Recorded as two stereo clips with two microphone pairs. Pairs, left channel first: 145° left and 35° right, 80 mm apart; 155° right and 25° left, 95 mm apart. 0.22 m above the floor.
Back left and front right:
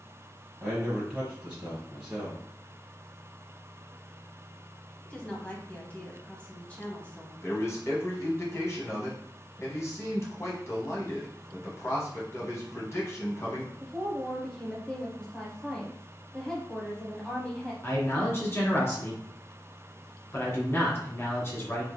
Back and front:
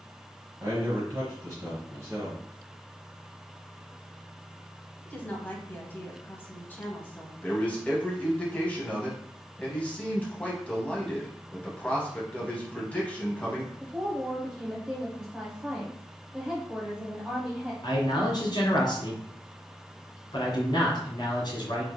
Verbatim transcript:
I had never touched the stuff myself. He does not like the idea of crossing the channel so often. There is every indication of it, and he seemed quite delighted with the prospect of his prediction coming. Before war became a thing of precise science, the headquarters of an army head... I acknowledge his generosity, but I do not acknowledge his right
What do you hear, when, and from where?
0.6 s a man speaking: 25° left, 1.2 m
5.0 s a woman speaking: straight behind, 1.0 m
7.4 s a man speaking: 140° left, 1.5 m
13.8 s a woman speaking: 85° left, 1.0 m
17.8 s a man speaking: 165° right, 1.7 m